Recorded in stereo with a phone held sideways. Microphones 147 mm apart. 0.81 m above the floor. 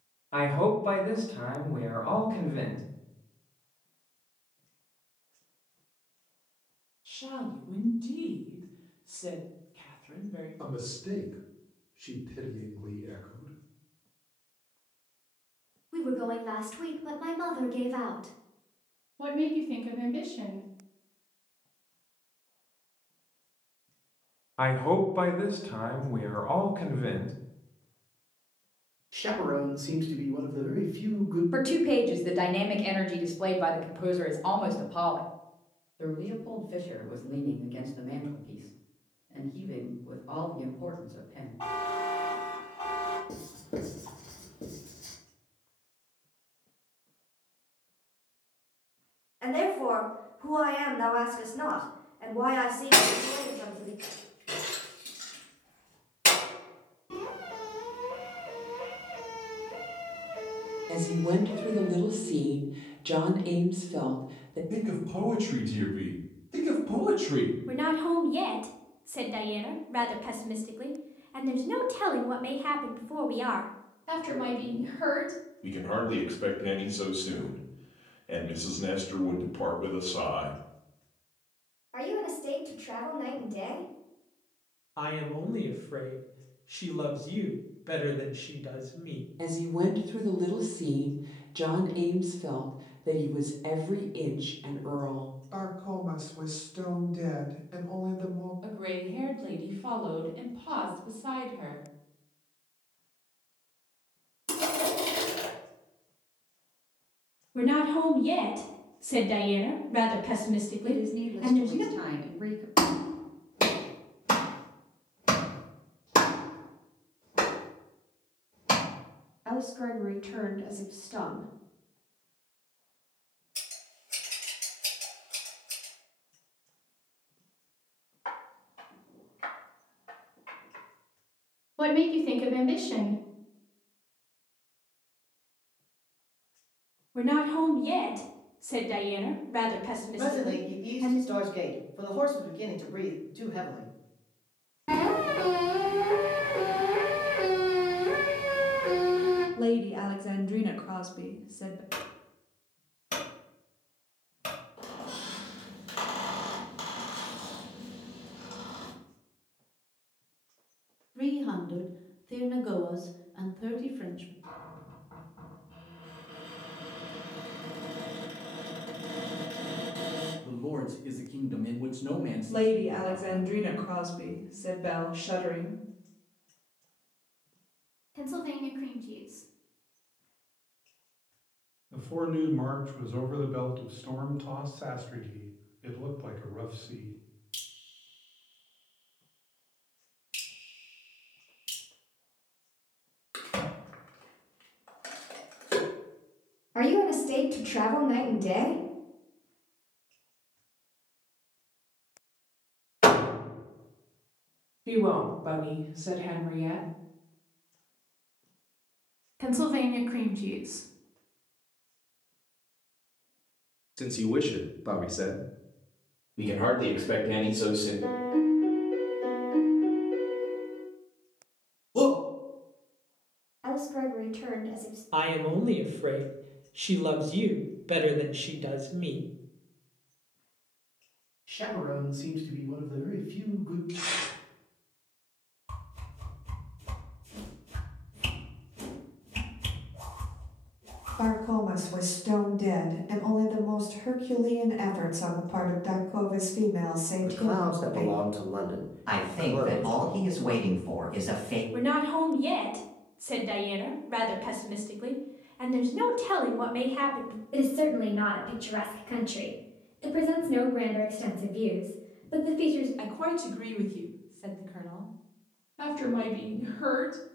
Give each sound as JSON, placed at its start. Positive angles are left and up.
{"t": 0.3, "sound": "a man speaking", "side_deg": 60, "distance_m": 1.3}
{"t": 7.0, "sound": "a woman speaking", "side_deg": 30, "distance_m": 1.2}
{"t": 10.6, "sound": "a man speaking", "side_deg": 0, "distance_m": 1.4}
{"t": 15.9, "sound": "a woman speaking", "side_deg": -5, "distance_m": 0.8}
{"t": 19.2, "sound": "a woman speaking", "side_deg": -55, "distance_m": 0.8}
{"t": 24.6, "sound": "a man speaking", "side_deg": 10, "distance_m": 0.5}
{"t": 29.1, "sound": "a man speaking", "side_deg": -25, "distance_m": 0.8}
{"t": 31.5, "sound": "a woman speaking", "side_deg": 5, "distance_m": 0.7}
{"t": 36.0, "sound": "a man speaking", "side_deg": 55, "distance_m": 1.8}
{"t": 41.6, "sound": "a buzzer", "side_deg": 50, "distance_m": 1.1}
{"t": 43.3, "sound": "writing", "side_deg": 60, "distance_m": 0.8}
{"t": 49.4, "sound": "a woman speaking", "side_deg": 10, "distance_m": 1.1}
{"t": 52.9, "sound": "breaking glass", "side_deg": 70, "distance_m": 1.7}
{"t": 57.1, "sound": "a squeak", "side_deg": 45, "distance_m": 1.3}
{"t": 60.9, "sound": "a woman speaking", "side_deg": -40, "distance_m": 0.7}
{"t": 64.7, "sound": "a man speaking", "side_deg": -25, "distance_m": 0.8}
{"t": 67.7, "sound": "a woman speaking", "side_deg": -15, "distance_m": 0.6}
{"t": 74.1, "sound": "a woman speaking", "side_deg": 65, "distance_m": 2.0}
{"t": 75.6, "sound": "a man speaking", "side_deg": 50, "distance_m": 0.9}
{"t": 81.9, "sound": "a woman speaking", "side_deg": 55, "distance_m": 1.8}
{"t": 85.0, "sound": "a woman speaking", "side_deg": 20, "distance_m": 0.7}
{"t": 89.4, "sound": "a woman speaking", "side_deg": -30, "distance_m": 0.6}
{"t": 95.5, "sound": "a woman speaking", "side_deg": 5, "distance_m": 1.5}
{"t": 98.6, "sound": "a woman speaking", "side_deg": -35, "distance_m": 0.9}
{"t": 104.5, "sound": "crushing", "side_deg": 45, "distance_m": 1.7}
{"t": 107.5, "sound": "a woman speaking", "side_deg": 55, "distance_m": 1.8}
{"t": 110.8, "sound": "a woman speaking", "side_deg": -30, "distance_m": 0.8}
{"t": 112.8, "sound": "a clap", "side_deg": 70, "distance_m": 1.6}
{"t": 119.5, "sound": "a woman speaking", "side_deg": -5, "distance_m": 1.0}
{"t": 123.5, "sound": "scissors", "side_deg": 55, "distance_m": 1.4}
{"t": 128.2, "sound": "footsteps", "side_deg": 65, "distance_m": 1.8}
{"t": 131.8, "sound": "a woman speaking", "side_deg": 5, "distance_m": 1.2}
{"t": 137.2, "sound": "a woman speaking", "side_deg": 20, "distance_m": 1.2}
{"t": 140.2, "sound": "a man speaking", "side_deg": 30, "distance_m": 1.1}
{"t": 144.9, "sound": "a squeak", "side_deg": 10, "distance_m": 1.1}
{"t": 149.6, "sound": "a woman speaking", "side_deg": 30, "distance_m": 0.5}
{"t": 151.9, "sound": "a clunk", "side_deg": 60, "distance_m": 1.1}
{"t": 154.8, "sound": "a squeak", "side_deg": 40, "distance_m": 0.7}
{"t": 161.2, "sound": "a woman speaking", "side_deg": 0, "distance_m": 1.0}
{"t": 164.4, "sound": "a cupboard door", "side_deg": 45, "distance_m": 2.0}
{"t": 170.4, "sound": "a man speaking", "side_deg": 20, "distance_m": 0.5}
{"t": 172.5, "sound": "a woman speaking", "side_deg": 50, "distance_m": 1.0}
{"t": 178.2, "sound": "a woman speaking", "side_deg": 20, "distance_m": 1.0}
{"t": 181.9, "sound": "a man speaking", "side_deg": -10, "distance_m": 0.8}
{"t": 187.5, "sound": "dripping", "side_deg": 80, "distance_m": 1.9}
{"t": 193.3, "sound": "a crack", "side_deg": 15, "distance_m": 1.1}
{"t": 196.8, "sound": "a woman speaking", "side_deg": 55, "distance_m": 1.1}
{"t": 203.0, "sound": "a door slam", "side_deg": 70, "distance_m": 1.5}
{"t": 204.9, "sound": "a woman speaking", "side_deg": -25, "distance_m": 1.0}
{"t": 209.4, "sound": "a woman speaking", "side_deg": -15, "distance_m": 0.7}
{"t": 214.0, "sound": "a man speaking", "side_deg": 5, "distance_m": 0.5}
{"t": 216.4, "sound": "a man speaking", "side_deg": 60, "distance_m": 1.0}
{"t": 218.0, "sound": "a piano", "side_deg": 75, "distance_m": 1.7}
{"t": 221.9, "sound": "a shout", "side_deg": 35, "distance_m": 1.3}
{"t": 223.6, "sound": "a woman speaking", "side_deg": 0, "distance_m": 1.7}
{"t": 225.1, "sound": "a woman speaking", "side_deg": -55, "distance_m": 0.5}
{"t": 231.5, "sound": "a man speaking", "side_deg": 65, "distance_m": 1.9}
{"t": 233.9, "sound": "tearing paper", "side_deg": -5, "distance_m": 1.1}
{"t": 235.7, "sound": "a whoosh", "side_deg": -50, "distance_m": 0.8}
{"t": 241.2, "sound": "a woman speaking", "side_deg": 45, "distance_m": 1.4}
{"t": 247.2, "sound": "a man speaking", "side_deg": -15, "distance_m": 0.6}
{"t": 249.1, "sound": "a man speaking", "side_deg": -5, "distance_m": 1.3}
{"t": 251.7, "sound": "a woman speaking", "side_deg": -15, "distance_m": 0.8}
{"t": 257.5, "sound": "a woman speaking", "side_deg": 40, "distance_m": 1.4}
{"t": 263.0, "sound": "a woman speaking", "side_deg": 5, "distance_m": 0.9}
{"t": 265.8, "sound": "a woman speaking", "side_deg": 50, "distance_m": 1.5}